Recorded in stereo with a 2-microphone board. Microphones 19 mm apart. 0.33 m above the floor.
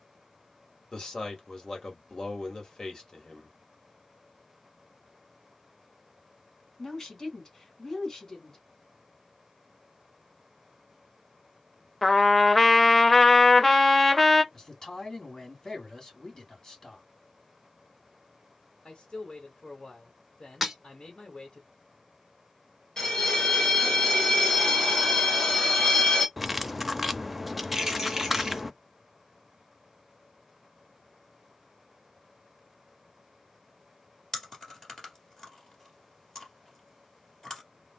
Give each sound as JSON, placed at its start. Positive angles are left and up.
{"t": 0.9, "sound": "a man speaking", "side_deg": 35, "distance_m": 1.7}
{"t": 6.8, "sound": "a woman speaking", "side_deg": 30, "distance_m": 2.5}
{"t": 12.0, "sound": "a trumpet", "side_deg": 5, "distance_m": 0.5}
{"t": 14.5, "sound": "a man speaking", "side_deg": 30, "distance_m": 2.5}
{"t": 18.9, "sound": "a man speaking", "side_deg": 45, "distance_m": 1.6}
{"t": 20.6, "sound": "breaking glass", "side_deg": 0, "distance_m": 1.9}
{"t": 23.0, "sound": "a bell", "side_deg": 30, "distance_m": 1.2}
{"t": 26.4, "sound": "cutlery clinking", "side_deg": -5, "distance_m": 0.5}
{"t": 27.7, "sound": "keys jangling", "side_deg": -25, "distance_m": 1.7}
{"t": 34.3, "sound": "chewing", "side_deg": 20, "distance_m": 2.0}